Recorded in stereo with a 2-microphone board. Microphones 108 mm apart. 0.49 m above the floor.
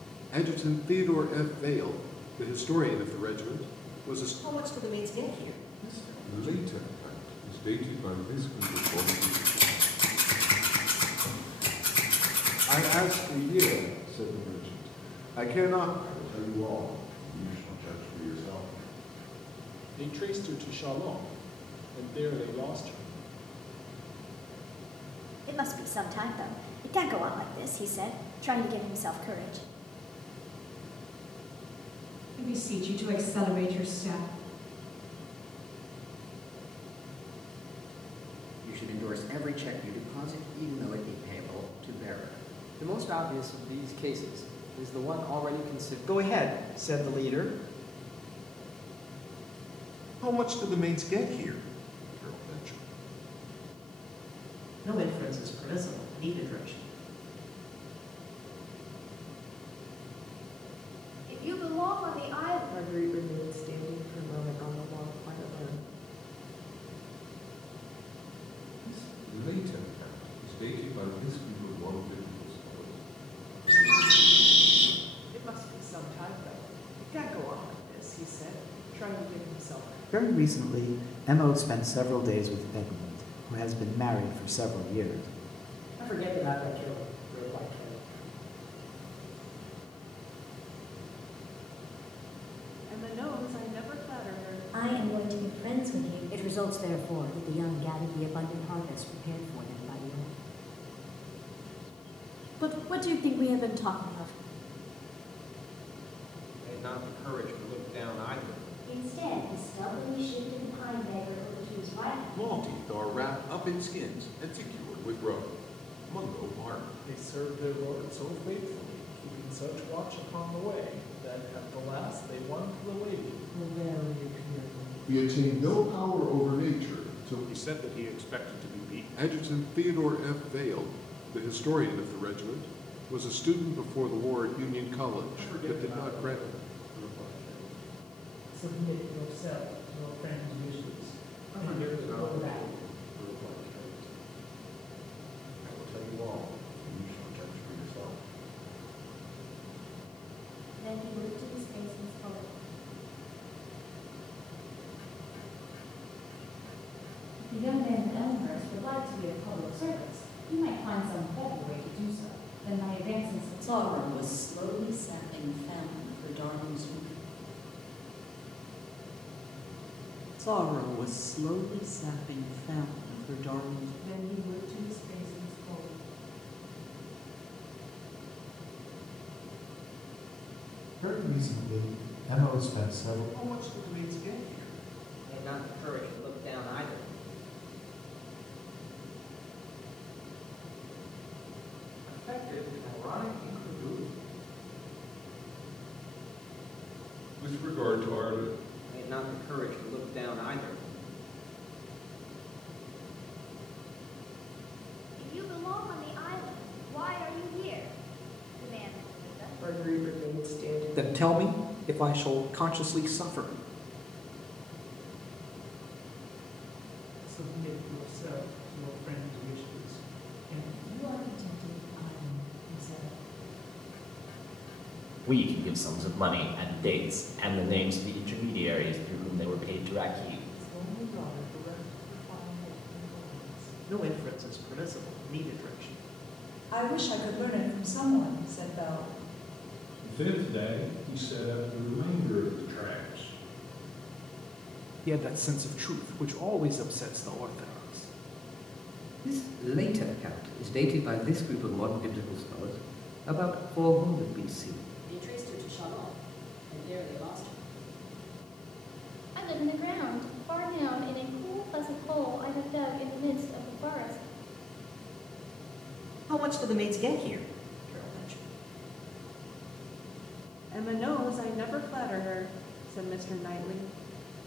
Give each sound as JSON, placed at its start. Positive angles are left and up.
{"t": 0.3, "sound": "a man speaking", "side_deg": 20, "distance_m": 0.8}
{"t": 4.4, "sound": "a man speaking", "side_deg": 50, "distance_m": 1.5}
{"t": 5.8, "sound": "a man speaking", "side_deg": 45, "distance_m": 1.1}
{"t": 8.6, "sound": "scissors", "side_deg": 50, "distance_m": 1.0}
{"t": 12.7, "sound": "a man speaking", "side_deg": 15, "distance_m": 1.1}
{"t": 16.0, "sound": "a man speaking", "side_deg": 5, "distance_m": 4.0}
{"t": 20.0, "sound": "a man speaking", "side_deg": 10, "distance_m": 1.2}
{"t": 25.5, "sound": "a woman speaking", "side_deg": -35, "distance_m": 0.8}
{"t": 32.4, "sound": "a woman speaking", "side_deg": -10, "distance_m": 4.0}
{"t": 38.6, "sound": "a man speaking", "side_deg": -25, "distance_m": 1.0}
{"t": 42.8, "sound": "a man speaking", "side_deg": -30, "distance_m": 1.0}
{"t": 46.1, "sound": "a man speaking", "side_deg": 25, "distance_m": 0.9}
{"t": 50.2, "sound": "a man speaking", "side_deg": -5, "distance_m": 0.9}
{"t": 54.8, "sound": "a man speaking", "side_deg": -5, "distance_m": 4.0}
{"t": 61.3, "sound": "a woman speaking", "side_deg": -20, "distance_m": 2.5}
{"t": 62.7, "sound": "a woman speaking", "side_deg": 10, "distance_m": 0.9}
{"t": 68.8, "sound": "a man speaking", "side_deg": 50, "distance_m": 1.9}
{"t": 73.7, "sound": "a bird", "side_deg": 75, "distance_m": 1.8}
{"t": 75.3, "sound": "a woman speaking", "side_deg": -15, "distance_m": 0.9}
{"t": 80.1, "sound": "a man speaking", "side_deg": 25, "distance_m": 0.7}
{"t": 86.0, "sound": "a man speaking", "side_deg": 30, "distance_m": 1.3}
{"t": 92.9, "sound": "a woman speaking", "side_deg": -10, "distance_m": 0.8}
{"t": 94.7, "sound": "a woman speaking", "side_deg": -45, "distance_m": 1.2}
{"t": 96.3, "sound": "a woman speaking", "side_deg": 20, "distance_m": 1.0}
{"t": 102.6, "sound": "a woman speaking", "side_deg": 35, "distance_m": 0.8}
{"t": 106.6, "sound": "a man speaking", "side_deg": 5, "distance_m": 1.4}
{"t": 108.9, "sound": "a woman speaking", "side_deg": 40, "distance_m": 2.5}
{"t": 112.3, "sound": "a man speaking", "side_deg": 15, "distance_m": 1.1}
{"t": 117.1, "sound": "a man speaking", "side_deg": 25, "distance_m": 1.9}
{"t": 123.5, "sound": "a woman speaking", "side_deg": -15, "distance_m": 3.0}
{"t": 125.1, "sound": "a man speaking", "side_deg": 50, "distance_m": 1.5}
{"t": 127.5, "sound": "a man speaking", "side_deg": 0, "distance_m": 0.8}
{"t": 129.2, "sound": "a man speaking", "side_deg": -20, "distance_m": 0.7}
{"t": 135.4, "sound": "a man speaking", "side_deg": 15, "distance_m": 3.5}
{"t": 138.5, "sound": "a woman speaking", "side_deg": 25, "distance_m": 1.6}
{"t": 141.5, "sound": "a man speaking", "side_deg": 5, "distance_m": 4.0}
{"t": 145.6, "sound": "a man speaking", "side_deg": -20, "distance_m": 1.8}
{"t": 150.8, "sound": "a woman speaking", "side_deg": 15, "distance_m": 3.5}
{"t": 157.4, "sound": "a woman speaking", "side_deg": -5, "distance_m": 2.5}
{"t": 163.6, "sound": "a woman speaking", "side_deg": 55, "distance_m": 2.0}
{"t": 170.4, "sound": "a woman speaking", "side_deg": 25, "distance_m": 0.7}
{"t": 174.0, "sound": "a woman speaking", "side_deg": -5, "distance_m": 3.0}
{"t": 181.0, "sound": "a man speaking", "side_deg": 65, "distance_m": 2.5}
{"t": 183.3, "sound": "a man speaking", "side_deg": 20, "distance_m": 3.5}
{"t": 185.2, "sound": "a man speaking", "side_deg": 15, "distance_m": 2.0}
{"t": 192.1, "sound": "a man speaking", "side_deg": 5, "distance_m": 4.5}
{"t": 197.4, "sound": "a man speaking", "side_deg": -5, "distance_m": 2.0}
{"t": 198.9, "sound": "a man speaking", "side_deg": 15, "distance_m": 1.0}
{"t": 205.2, "sound": "a woman speaking", "side_deg": 15, "distance_m": 1.0}
{"t": 209.6, "sound": "a woman speaking", "side_deg": 5, "distance_m": 2.0}
{"t": 211.0, "sound": "a man speaking", "side_deg": -20, "distance_m": 0.8}
{"t": 217.3, "sound": "a woman speaking", "side_deg": -20, "distance_m": 3.0}
{"t": 220.7, "sound": "a woman speaking", "side_deg": 55, "distance_m": 2.5}
{"t": 225.3, "sound": "a man speaking", "side_deg": -30, "distance_m": 1.4}
{"t": 230.5, "sound": "a woman speaking", "side_deg": 50, "distance_m": 1.6}
{"t": 233.9, "sound": "a man speaking", "side_deg": -20, "distance_m": 0.8}
{"t": 236.7, "sound": "a woman speaking", "side_deg": 55, "distance_m": 2.0}
{"t": 240.0, "sound": "a man speaking", "side_deg": 45, "distance_m": 2.0}
{"t": 245.1, "sound": "a man speaking", "side_deg": -15, "distance_m": 0.7}
{"t": 249.2, "sound": "a man speaking", "side_deg": 0, "distance_m": 1.1}
{"t": 255.1, "sound": "a man speaking", "side_deg": -20, "distance_m": 2.5}
{"t": 259.4, "sound": "a woman speaking", "side_deg": 50, "distance_m": 1.8}
{"t": 266.3, "sound": "a man speaking", "side_deg": -10, "distance_m": 0.9}
{"t": 270.7, "sound": "a woman speaking", "side_deg": 15, "distance_m": 0.7}